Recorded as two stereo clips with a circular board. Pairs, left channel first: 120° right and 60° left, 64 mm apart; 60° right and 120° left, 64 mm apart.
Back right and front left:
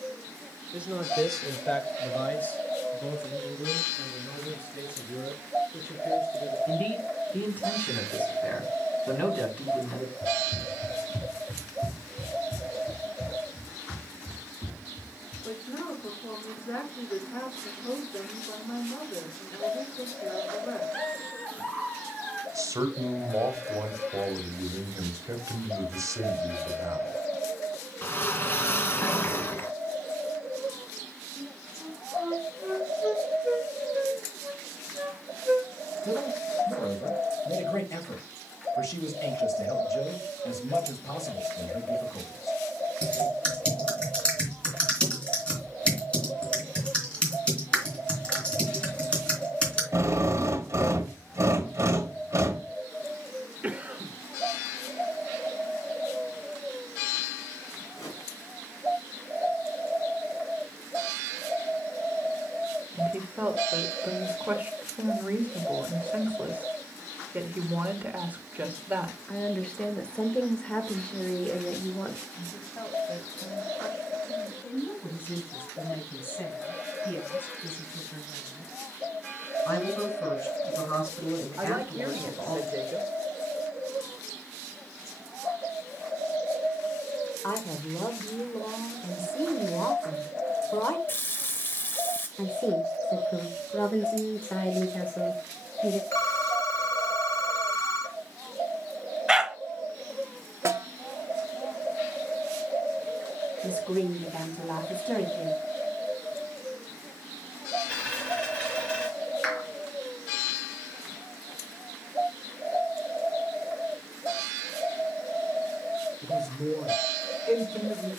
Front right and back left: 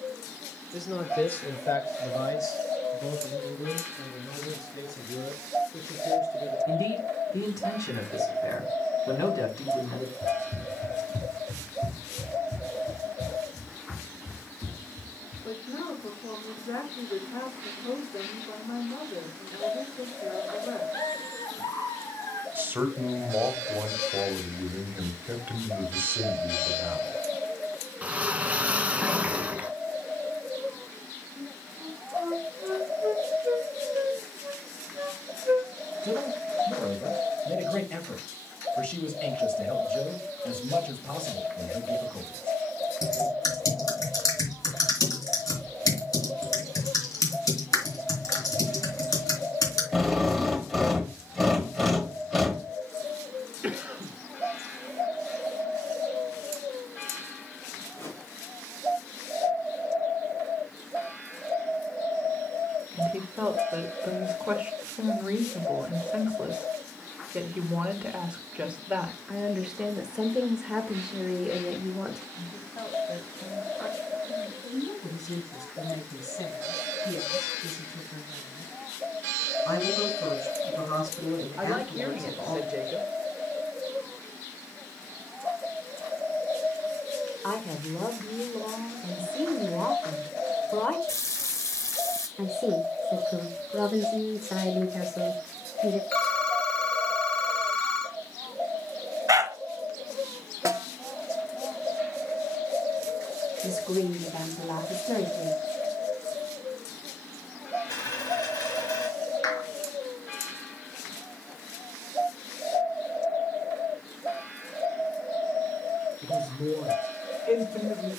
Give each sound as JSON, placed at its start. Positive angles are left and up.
{"t": 0.7, "sound": "a man speaking", "azimuth_deg": 45, "distance_m": 0.8}
{"t": 6.7, "sound": "a man speaking", "azimuth_deg": -60, "distance_m": 3.5}
{"t": 10.2, "sound": "running footsteps", "azimuth_deg": -80, "distance_m": 1.9}
{"t": 15.4, "sound": "a woman speaking", "azimuth_deg": -75, "distance_m": 5.0}
{"t": 20.9, "sound": "laughter", "azimuth_deg": -50, "distance_m": 4.0}
{"t": 22.6, "sound": "a man speaking", "azimuth_deg": 70, "distance_m": 1.7}
{"t": 28.0, "sound": "a whoosh", "azimuth_deg": -175, "distance_m": 0.8}
{"t": 31.4, "sound": "a flute", "azimuth_deg": 130, "distance_m": 1.5}
{"t": 36.0, "sound": "a man speaking", "azimuth_deg": -125, "distance_m": 2.5}
{"t": 43.0, "sound": "typing on a keyboard", "azimuth_deg": -50, "distance_m": 3.5}
{"t": 49.9, "sound": "a drill", "azimuth_deg": 30, "distance_m": 1.4}
{"t": 53.6, "sound": "a cough", "azimuth_deg": 90, "distance_m": 0.9}
{"t": 57.9, "sound": "a whoosh", "azimuth_deg": -110, "distance_m": 4.5}
{"t": 62.9, "sound": "a woman speaking", "azimuth_deg": 75, "distance_m": 1.4}
{"t": 69.3, "sound": "a woman speaking", "azimuth_deg": -175, "distance_m": 1.2}
{"t": 72.3, "sound": "a woman speaking", "azimuth_deg": -100, "distance_m": 2.0}
{"t": 74.6, "sound": "a woman speaking", "azimuth_deg": -70, "distance_m": 2.5}
{"t": 79.7, "sound": "a woman speaking", "azimuth_deg": -75, "distance_m": 5.5}
{"t": 81.6, "sound": "a woman speaking", "azimuth_deg": 60, "distance_m": 1.1}
{"t": 87.4, "sound": "a woman speaking", "azimuth_deg": -115, "distance_m": 1.2}
{"t": 91.1, "sound": "a running tap", "azimuth_deg": -75, "distance_m": 1.0}
{"t": 92.4, "sound": "a woman speaking", "azimuth_deg": -165, "distance_m": 1.0}
{"t": 96.1, "sound": "a phone ringing", "azimuth_deg": -130, "distance_m": 1.1}
{"t": 99.3, "sound": "a dog barking", "azimuth_deg": 140, "distance_m": 0.7}
{"t": 100.7, "sound": "a snare drum", "azimuth_deg": 95, "distance_m": 0.6}
{"t": 103.6, "sound": "a woman speaking", "azimuth_deg": -60, "distance_m": 3.0}
{"t": 107.9, "sound": "a dropped coin", "azimuth_deg": -50, "distance_m": 3.5}
{"t": 109.4, "sound": "a clap", "azimuth_deg": -35, "distance_m": 4.5}
{"t": 116.2, "sound": "a man speaking", "azimuth_deg": -50, "distance_m": 1.4}